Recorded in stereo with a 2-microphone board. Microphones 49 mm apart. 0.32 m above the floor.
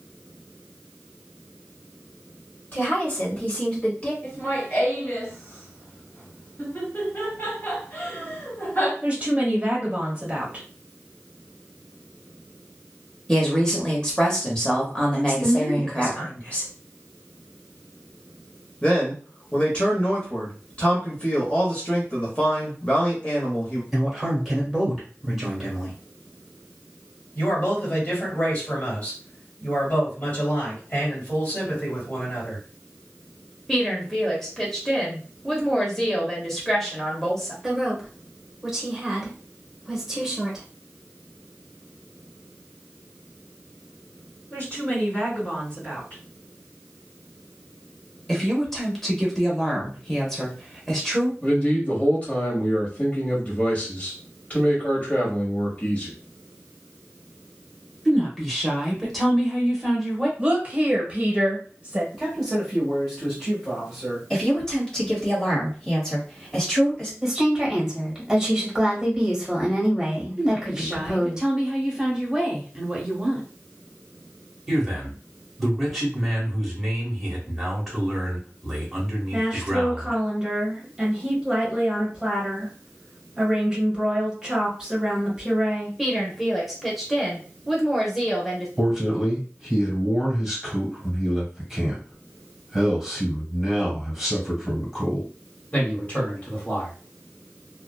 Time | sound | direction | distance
2.7 | a woman speaking | 35° left (ahead or behind) | 1.7 m
4.2 | laughter | 45° left (ahead or behind) | 1.8 m
9.0 | a woman speaking | 25° right (ahead or behind) | 1.0 m
13.3 | a woman speaking | 15° left (ahead or behind) | 1.0 m
15.1 | a woman speaking | 35° left (ahead or behind) | 1.8 m
18.8 | a man speaking | 25° left (ahead or behind) | 0.9 m
23.9 | a man speaking | 5° right (ahead or behind) | 1.1 m
27.4 | a man speaking | 35° left (ahead or behind) | 1.9 m
33.7 | a woman speaking | 5° left (ahead or behind) | 1.0 m
37.6 | a woman speaking | 10° right (ahead or behind) | 1.0 m
44.5 | a woman speaking | 30° left (ahead or behind) | 1.7 m
48.3 | a woman speaking | 5° left (ahead or behind) | 0.8 m
51.4 | a man speaking | 30° left (ahead or behind) | 1.2 m
58.0 | a woman speaking | centre (ahead or behind) | 0.9 m
60.4 | a woman speaking | 25° right (ahead or behind) | 1.0 m
62.1 | a man speaking | 5° left (ahead or behind) | 1.1 m
64.3 | a woman speaking | 10° left (ahead or behind) | 1.5 m
67.2 | a woman speaking | 5° right (ahead or behind) | 1.4 m
70.4 | a woman speaking | 15° right (ahead or behind) | 0.9 m
74.7 | a man speaking | centre (ahead or behind) | 1.1 m
79.3 | a woman speaking | 10° right (ahead or behind) | 1.7 m
86.0 | a woman speaking | centre (ahead or behind) | 0.9 m
88.8 | a man speaking | 5° right (ahead or behind) | 1.4 m
95.7 | a man speaking | 30° left (ahead or behind) | 1.3 m